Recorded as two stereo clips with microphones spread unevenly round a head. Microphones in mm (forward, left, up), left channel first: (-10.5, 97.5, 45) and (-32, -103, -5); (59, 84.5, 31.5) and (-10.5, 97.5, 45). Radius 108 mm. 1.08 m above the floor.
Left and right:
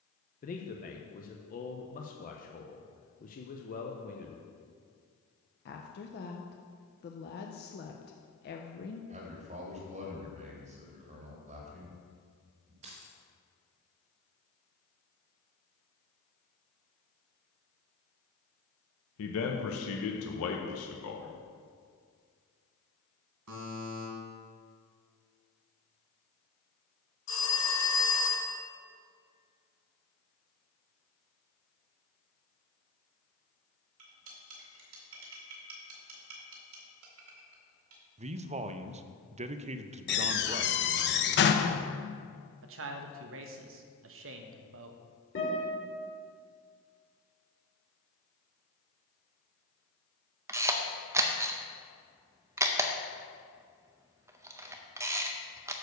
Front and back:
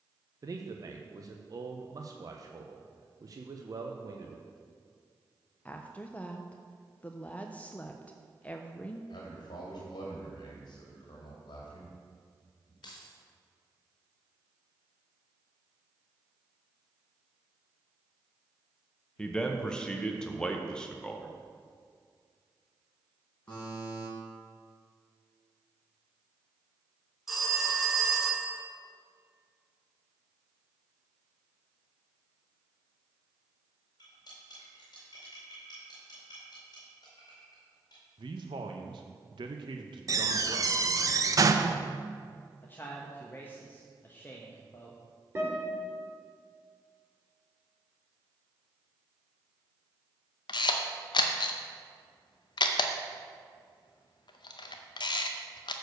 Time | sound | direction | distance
0.4 | a man speaking | 135° left | 0.8 m
5.7 | a woman speaking | 45° left | 0.6 m
9.1 | a man speaking | 35° right | 1.9 m
12.8 | keys jangling | 35° right | 1.4 m
19.2 | a man speaking | 65° left | 0.9 m
23.5 | a buzzer | 95° right | 3 m
27.3 | a phone ringing | 85° left | 3 m
34.0 | cutlery clinking | 70° right | 2 m
38.2 | a man speaking | 150° right | 0.5 m
40.1 | a door slam | 125° left | 0.7 m
42.6 | a man speaking | 80° right | 0.9 m
45.4 | a guitar | 115° left | 3.5 m
50.5 | a camera shutter | 20° right | 0.6 m